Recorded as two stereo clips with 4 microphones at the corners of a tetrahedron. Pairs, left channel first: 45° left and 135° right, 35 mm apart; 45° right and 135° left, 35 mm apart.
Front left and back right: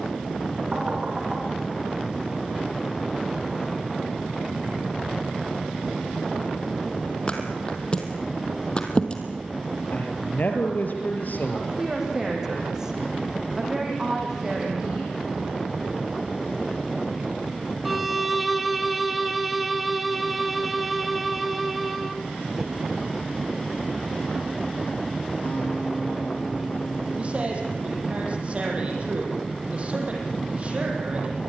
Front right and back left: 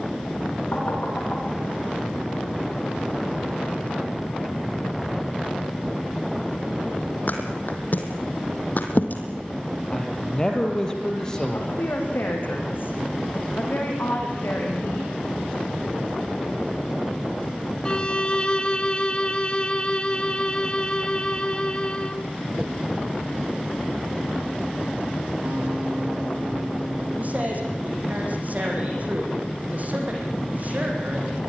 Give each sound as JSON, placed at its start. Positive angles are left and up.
{"t": 0.7, "sound": "knocking", "azimuth_deg": -75, "distance_m": 10.0}
{"t": 7.3, "sound": "a thud", "azimuth_deg": -15, "distance_m": 3.0}
{"t": 9.9, "sound": "a man speaking", "azimuth_deg": 25, "distance_m": 4.5}
{"t": 11.5, "sound": "a woman speaking", "azimuth_deg": -60, "distance_m": 8.0}
{"t": 17.9, "sound": "a violin", "azimuth_deg": -50, "distance_m": 1.4}
{"t": 22.6, "sound": "a whoosh", "azimuth_deg": 175, "distance_m": 1.2}
{"t": 25.4, "sound": "a guitar", "azimuth_deg": 85, "distance_m": 9.5}
{"t": 27.2, "sound": "a man speaking", "azimuth_deg": 175, "distance_m": 7.0}